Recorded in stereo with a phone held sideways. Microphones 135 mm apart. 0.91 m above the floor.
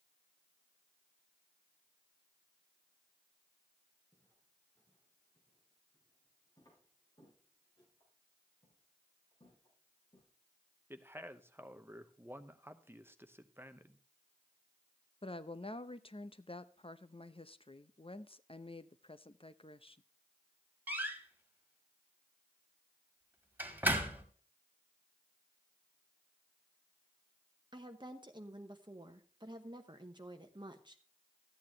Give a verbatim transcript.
It has, however, one obvious disadvantage. But I will now return to that part of my history whence I made the present digression. I have been to England before, but have never enjoyed it much.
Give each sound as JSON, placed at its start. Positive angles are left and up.
{"t": 4.1, "sound": "footsteps", "side_deg": 25, "distance_m": 5.5}
{"t": 10.9, "sound": "a man speaking", "side_deg": -15, "distance_m": 0.8}
{"t": 15.2, "sound": "a woman speaking", "side_deg": 45, "distance_m": 0.6}
{"t": 20.9, "sound": "a door slam", "side_deg": -15, "distance_m": 2.0}
{"t": 27.7, "sound": "a woman speaking", "side_deg": -35, "distance_m": 0.9}